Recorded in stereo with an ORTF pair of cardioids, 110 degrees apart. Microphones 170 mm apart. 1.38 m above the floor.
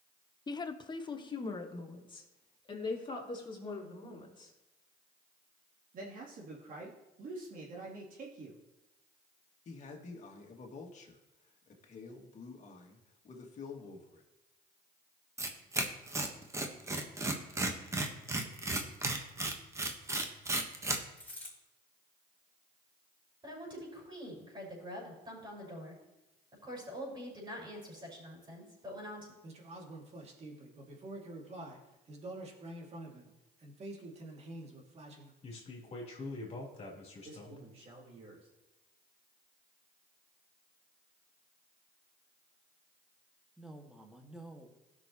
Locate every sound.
0.5 s a woman speaking: 25° left, 0.8 m; by 4.5 s 30° left, 4.5 m
5.9 s a man speaking: 55° right, 3 m
9.7 s a man speaking: 45° left, 2.5 m
15.4 s tearing paper: 15° right, 1.3 m
21.2 s a dropped coin: 10° left, 4 m
23.4 s a woman speaking: 25° right, 6 m
29.4 s a man speaking: 40° right, 2.5 m
35.4 s a man speaking: 40° left, 3.5 m
37.2 s a man speaking: 35° right, 4 m
43.6 s a woman speaking: 5° right, 1.9 m